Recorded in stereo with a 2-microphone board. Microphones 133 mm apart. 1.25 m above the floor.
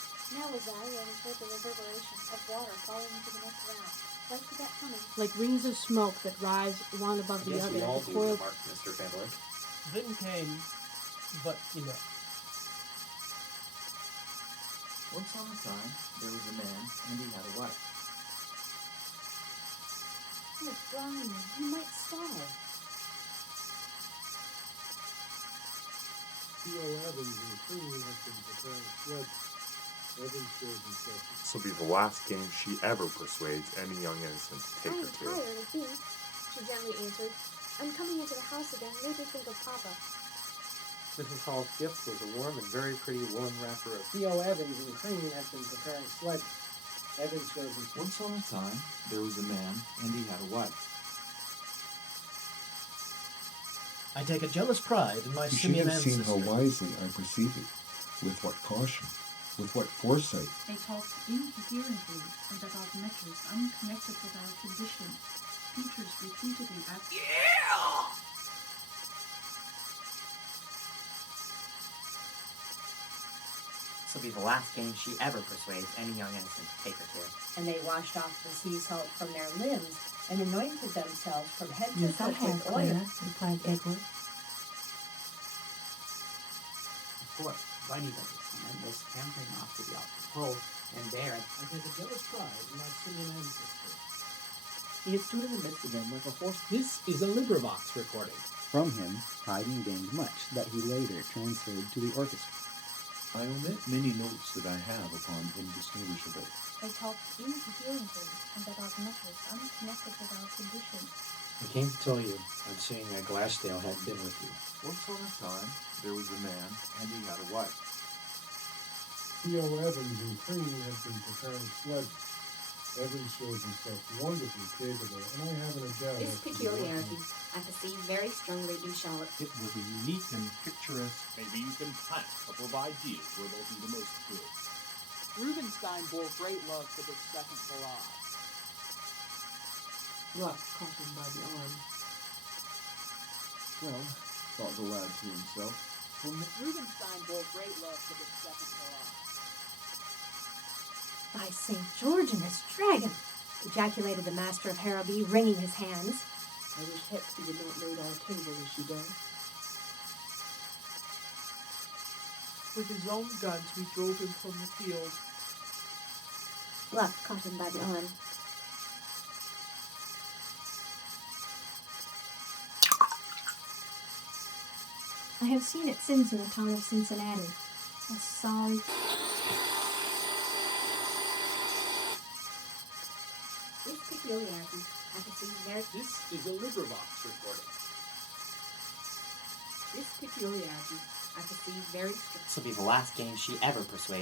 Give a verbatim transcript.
Now, Azariah was heard the reverberation of water falling into the next round. Like he got coming. Like rings of smoke that rise one above the other. We all do the mark, Mister Fandler. Then came, but you know. Once on a time, there was a man, and he had a wife. Oh, Brian, you might starve. T O Evans and Queenie have been preparing sleds. Evans shows himself. This will be the last game she ever persuades any young innocent to take her to. I'm tired of beef, she gently answered. I'm coming into the house again, made me think of Papa. Missus Hall's gift was a warm and very pretty woolen wrapper of T O Evans and Creamy had been preparing sleds. Evans shows himself. Once on a time, there was a man, and he had a wife. I take a jealous pride in my simian ancestors. You should have seen how wisely I proceeded, with what caution, with what foresight. They talked incoherently, and about matters unconnected with our condition. Peters repeatedly asked, Yeah! This will be the last game she ever persuades any young innocent to take her to. And they washed off the sea salt from their limbs and anointed themselves from head to foot with oil, replied Edward. Of course, Bunny was and was scampering off to the opposite pole, and there I take a jealous pride in my simian ancestors. He had stood in the midst of them like a horse. This is a LibriVox recording. From him, Haydn gained much that he later transferred to the orchestra. I omit many notes that I have upon indistinguishable. They talked incoherently and about matters unconnected with our condition. I came to tell you, I'm seeing that Glassdale had been with you. Once on a time, there was a man, and he had a wife. T O Evans and Creamy had been preparing sleds. Evans shows himself wonderfully capable, and I haven't a doubt. This peculiarity I perceive very strongly in Charlotte. It was a unique and picturesque. Maybe you can plant a couple of ideas where they'll be the most good. Rubinstein bore great love for the second ballade. Gluck caught him by the arm. Well, thought the lad to himself. Rubinstein bore great love for the second ballade. By Saint George and his dragon! Ejaculated the master of Harrowby, wringing his hands. I wish Hepsy would not load our table as she does. With his own guns, we drove him from the field. Gluck caught him by the arm. I have seen it since in the town of Cincinnati. A sorry... This peculiarity I perceive very... This is a LibriVox recording. This peculiarity I perceive very... This will be the last game she ever persuaded.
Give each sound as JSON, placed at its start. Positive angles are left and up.
{"t": 0.3, "sound": "a woman speaking", "side_deg": -20, "distance_m": 3.0}
{"t": 5.2, "sound": "a woman speaking", "side_deg": -40, "distance_m": 0.6}
{"t": 7.4, "sound": "a man speaking", "side_deg": -30, "distance_m": 3.0}
{"t": 9.8, "sound": "a man speaking", "side_deg": -10, "distance_m": 0.9}
{"t": 15.1, "sound": "a man speaking", "side_deg": -35, "distance_m": 1.5}
{"t": 20.6, "sound": "a woman speaking", "side_deg": -20, "distance_m": 1.7}
{"t": 26.6, "sound": "a man speaking", "side_deg": -45, "distance_m": 3.0}
{"t": 31.4, "sound": "a man speaking", "side_deg": 20, "distance_m": 0.7}
{"t": 34.9, "sound": "a woman speaking", "side_deg": 30, "distance_m": 0.6}
{"t": 41.2, "sound": "a man speaking", "side_deg": 15, "distance_m": 0.8}
{"t": 44.1, "sound": "a man speaking", "side_deg": -25, "distance_m": 2.5}
{"t": 48.0, "sound": "a man speaking", "side_deg": -55, "distance_m": 1.0}
{"t": 54.1, "sound": "a man speaking", "side_deg": 10, "distance_m": 1.1}
{"t": 55.5, "sound": "a man speaking", "side_deg": 80, "distance_m": 0.7}
{"t": 60.7, "sound": "a woman speaking", "side_deg": -10, "distance_m": 3.5}
{"t": 67.1, "sound": "a shout", "side_deg": -15, "distance_m": 1.8}
{"t": 74.1, "sound": "a man speaking", "side_deg": -10, "distance_m": 2.5}
{"t": 77.6, "sound": "a woman speaking", "side_deg": -15, "distance_m": 2.5}
{"t": 81.9, "sound": "a woman speaking", "side_deg": -15, "distance_m": 2.0}
{"t": 87.2, "sound": "a man speaking", "side_deg": -25, "distance_m": 1.7}
{"t": 91.6, "sound": "a man speaking", "side_deg": -45, "distance_m": 3.0}
{"t": 95.0, "sound": "a man speaking", "side_deg": -75, "distance_m": 1.2}
{"t": 96.7, "sound": "a man speaking", "side_deg": -50, "distance_m": 0.8}
{"t": 98.7, "sound": "a man speaking", "side_deg": 5, "distance_m": 0.5}
{"t": 103.3, "sound": "a man speaking", "side_deg": -55, "distance_m": 1.5}
{"t": 106.8, "sound": "a woman speaking", "side_deg": -15, "distance_m": 2.5}
{"t": 111.6, "sound": "a man speaking", "side_deg": -60, "distance_m": 1.7}
{"t": 114.8, "sound": "a man speaking", "side_deg": -10, "distance_m": 0.9}
{"t": 119.4, "sound": "a man speaking", "side_deg": -45, "distance_m": 3.0}
{"t": 126.2, "sound": "a woman speaking", "side_deg": -45, "distance_m": 2.5}
{"t": 129.4, "sound": "a man speaking", "side_deg": -10, "distance_m": 3.5}
{"t": 131.4, "sound": "a man speaking", "side_deg": -55, "distance_m": 0.9}
{"t": 135.4, "sound": "a woman speaking", "side_deg": 40, "distance_m": 0.6}
{"t": 140.3, "sound": "a woman speaking", "side_deg": -35, "distance_m": 1.2}
{"t": 143.8, "sound": "a man speaking", "side_deg": -30, "distance_m": 0.9}
{"t": 146.6, "sound": "a woman speaking", "side_deg": -10, "distance_m": 3.0}
{"t": 151.3, "sound": "a woman speaking", "side_deg": -20, "distance_m": 0.9}
{"t": 156.8, "sound": "a woman speaking", "side_deg": -45, "distance_m": 1.9}
{"t": 162.8, "sound": "a woman speaking", "side_deg": 0, "distance_m": 1.1}
{"t": 166.9, "sound": "a woman speaking", "side_deg": -30, "distance_m": 1.4}
{"t": 172.8, "sound": "a splash", "side_deg": -30, "distance_m": 0.6}
{"t": 175.4, "sound": "a woman speaking", "side_deg": -85, "distance_m": 1.6}
{"t": 178.9, "sound": "a blender", "side_deg": -35, "distance_m": 0.5}
{"t": 183.8, "sound": "a woman speaking", "side_deg": -30, "distance_m": 2.0}
{"t": 185.9, "sound": "a man speaking", "side_deg": -35, "distance_m": 2.0}
{"t": 189.9, "sound": "a woman speaking", "side_deg": -30, "distance_m": 2.5}
{"t": 192.5, "sound": "a man speaking", "side_deg": 50, "distance_m": 0.9}